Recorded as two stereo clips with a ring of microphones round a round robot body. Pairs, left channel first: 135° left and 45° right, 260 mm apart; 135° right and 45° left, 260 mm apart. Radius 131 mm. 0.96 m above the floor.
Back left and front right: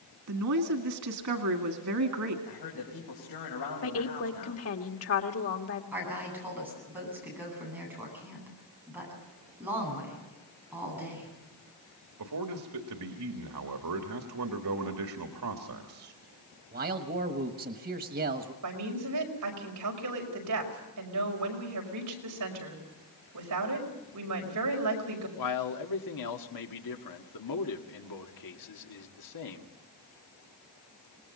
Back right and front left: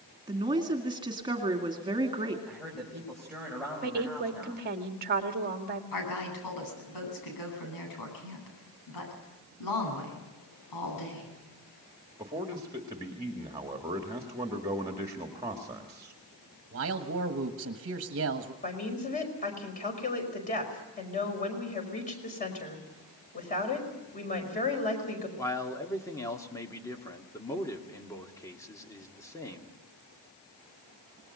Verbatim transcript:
The noise of this discovery was very great. I heard the people stirring around. My ape-like companion trotted along by. Our guide told us that boats could go from there to our camp, but long way, all day. Before it is fit to be eaten, however, it has to undergo an additional process. Wild war whoops and fierce yells. By means of it, I can calculate the depth and know when we have reached the center. Without it, we might very likely go. While everything else may be different, the motive in both cases is the same.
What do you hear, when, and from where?
0.3 s a woman speaking: 30° right, 2 m
2.5 s a man speaking: 135° left, 4 m
3.8 s a woman speaking: 100° left, 2.0 m
5.9 s a woman speaking: 130° right, 9.5 m
12.2 s a man speaking: 30° right, 1.7 m
16.7 s a man speaking: 5° left, 1.3 m
18.6 s a woman speaking: 75° right, 5.5 m
25.4 s a man speaking: 145° left, 1.9 m